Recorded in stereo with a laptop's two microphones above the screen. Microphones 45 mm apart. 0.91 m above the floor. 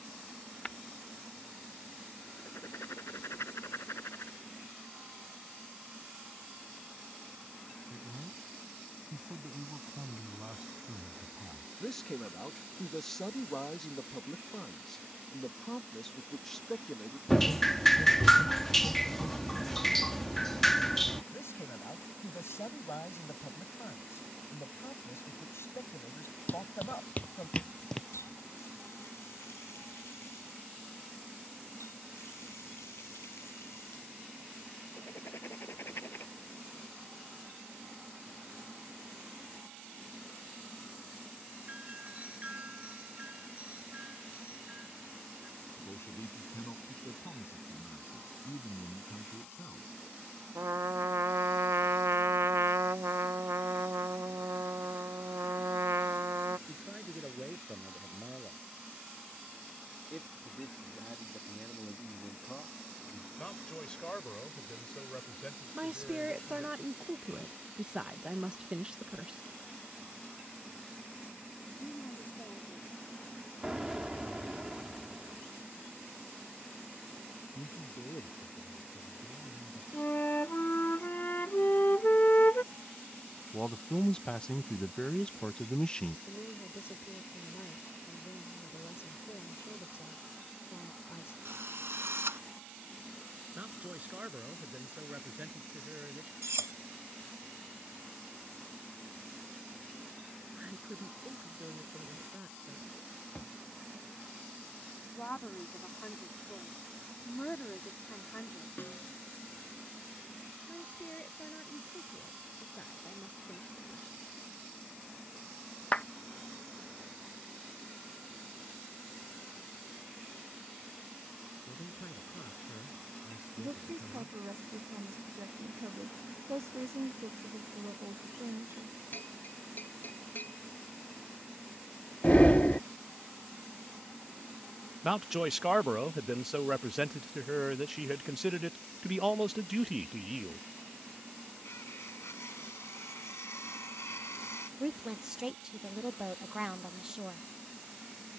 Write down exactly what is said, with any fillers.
He said that we were climbing the last turn of the path. This came about through the sudden rise in the public funds and the promptness with which speculated... This came about through the sudden rise in the public funds and the promptness with which speculators bought them up from... Bolsheviks cannot keep their promises to the masses, even when the country itself. We tried to get away from it at Marlow. If to this is added that the animal is easily caught. Not Joy Scarborough had been so represented. My spirits are not equal to it. Besides, I must finish the purse. Muito bem, While the film was passing through the various parts of the machine, the moon had disappeared from the night, and then the lessened form showed itself, while I... Not Joy Scarborough had been so represented to her that... I couldn't think of doing a thing like that, sir. Robberies of a hundred sorts. Murderers of ten hundred. My spirits are not equal to it. Besides, I must finish the purse. Wasn't quite a clock, sir. Asked the Bookcase cover rested upon this projecting cupboard, thus facing the books above the level of the furniture. Mount Joy Scarborough had been so represented to her that she had considered it to be almost a duty to yield. Ruth went straight to the little boat aground on the shore.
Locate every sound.
0.7 s tapping: 30° left (ahead or behind)
2.4 s writing: 85° left
7.9 s a man speaking: 20° right (ahead or behind)
11.8 s a man speaking: 10° left (ahead or behind)
17.3 s dripping: 5° left (ahead or behind)
21.3 s a man speaking: 70° left (ahead or behind)
26.5 s running footsteps: 40° left (ahead or behind); by 28.0 s 10° left (ahead or behind)
28.1 s a running tap: 85° left
35.0 s writing: 60° left (ahead or behind)
41.7 s a doorbell: 35° right (ahead or behind)
45.8 s a man speaking: 70° left (ahead or behind)
50.5 s a trumpet: 80° right
56.7 s a man speaking: 15° right (ahead or behind)
60.1 s a man speaking: 10° left (ahead or behind)
63.4 s a man speaking: 20° left (ahead or behind)
65.7 s a woman speaking: 20° right (ahead or behind)
71.7 s a woman speaking: 45° left (ahead or behind)
73.6 s an explosion: 15° right (ahead or behind)
77.5 s a man speaking: 80° left
79.9 s a flute: 45° left (ahead or behind)
83.5 s a man speaking: 20° left (ahead or behind)
86.3 s a woman speaking: 65° left (ahead or behind)
91.5 s a drill: 65° right (ahead or behind)
93.5 s a man speaking: 35° right (ahead or behind)
96.4 s cutlery clinking: 75° right (ahead or behind)
100.5 s a woman speaking: 20° right (ahead or behind)
103.3 s a thud: 40° left (ahead or behind)
105.2 s a woman speaking: 30° left (ahead or behind)
108.8 s a snare drum: 50° left (ahead or behind)
110.7 s a woman speaking: 35° left (ahead or behind)
115.9 s a clap: 30° left (ahead or behind)
121.7 s a man speaking: 85° left
123.6 s a woman speaking: 70° right (ahead or behind)
129.1 s a bell: 45° left (ahead or behind)
132.2 s breathing: 30° left (ahead or behind)
135.0 s a man speaking: 5° right (ahead or behind)
141.6 s cutlery clinking: 75° left (ahead or behind)
144.8 s a woman speaking: 15° right (ahead or behind)